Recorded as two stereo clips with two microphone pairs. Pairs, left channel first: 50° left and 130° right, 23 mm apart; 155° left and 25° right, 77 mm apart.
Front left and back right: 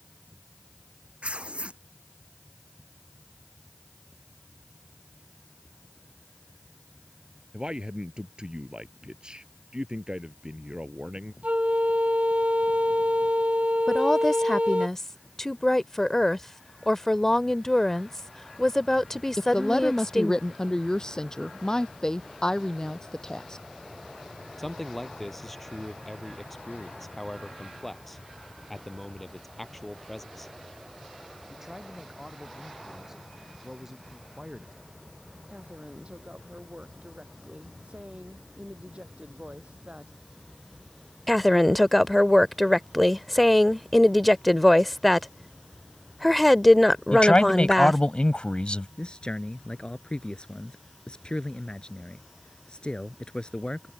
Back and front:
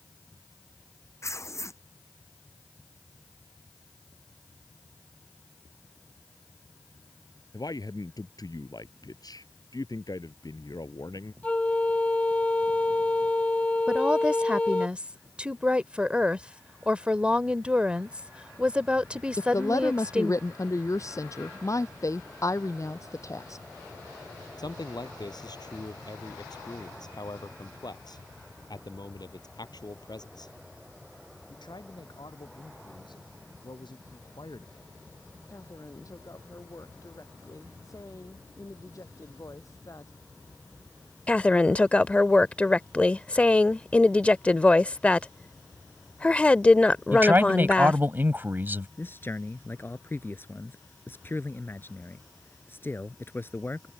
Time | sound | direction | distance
1.2 | tearing paper | 160° right | ?
7.5 | a man speaking | straight behind | ?
11.4 | a flute | 135° right | ?
13.9 | a woman speaking | 25° left | ?
19.4 | a woman speaking | 110° left | ?
24.6 | a man speaking | 130° left | ?
31.5 | a man speaking | 155° left | ?
35.5 | a woman speaking | 165° right | ?
41.3 | a woman speaking | 135° left | ?
47.1 | a man speaking | 30° left | ?
49.0 | a man speaking | 95° left | ?